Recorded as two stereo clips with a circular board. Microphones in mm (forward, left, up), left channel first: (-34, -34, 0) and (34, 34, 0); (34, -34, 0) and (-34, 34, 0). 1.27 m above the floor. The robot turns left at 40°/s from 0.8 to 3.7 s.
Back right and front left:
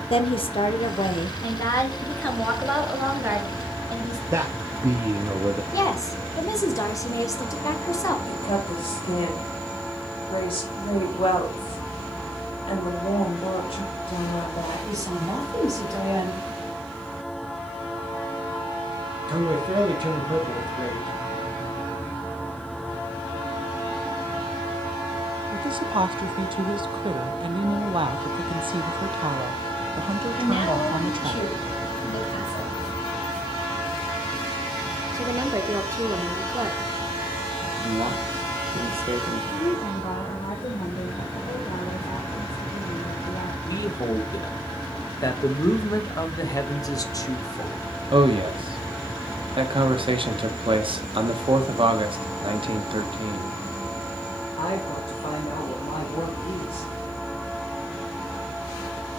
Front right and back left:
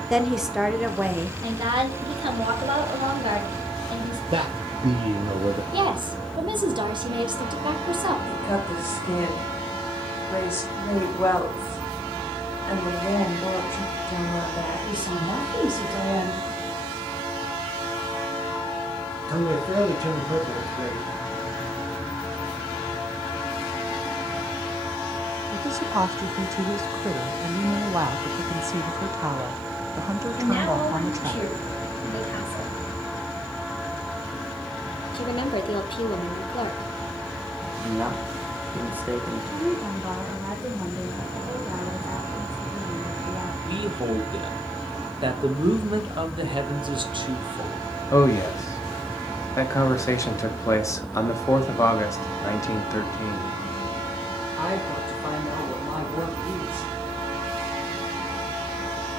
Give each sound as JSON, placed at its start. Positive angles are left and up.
{"t": 0.1, "sound": "a woman speaking", "azimuth_deg": -140, "distance_m": 0.9}
{"t": 1.4, "sound": "a woman speaking", "azimuth_deg": -175, "distance_m": 1.7}
{"t": 4.3, "sound": "a man speaking", "azimuth_deg": 105, "distance_m": 0.5}
{"t": 5.7, "sound": "a woman speaking", "azimuth_deg": 170, "distance_m": 0.9}
{"t": 8.3, "sound": "a woman speaking", "azimuth_deg": -110, "distance_m": 2.5}
{"t": 14.8, "sound": "a woman speaking", "azimuth_deg": 105, "distance_m": 4.0}
{"t": 19.3, "sound": "a man speaking", "azimuth_deg": 85, "distance_m": 1.6}
{"t": 25.5, "sound": "a woman speaking", "azimuth_deg": 75, "distance_m": 0.6}
{"t": 30.4, "sound": "a woman speaking", "azimuth_deg": -115, "distance_m": 2.5}
{"t": 35.1, "sound": "a woman speaking", "azimuth_deg": -10, "distance_m": 0.9}
{"t": 37.6, "sound": "a man speaking", "azimuth_deg": 65, "distance_m": 1.0}
{"t": 39.5, "sound": "a woman speaking", "azimuth_deg": -155, "distance_m": 1.3}
{"t": 43.6, "sound": "a man speaking", "azimuth_deg": 170, "distance_m": 0.9}
{"t": 48.1, "sound": "a man speaking", "azimuth_deg": 15, "distance_m": 0.9}
{"t": 54.6, "sound": "a man speaking", "azimuth_deg": -155, "distance_m": 2.0}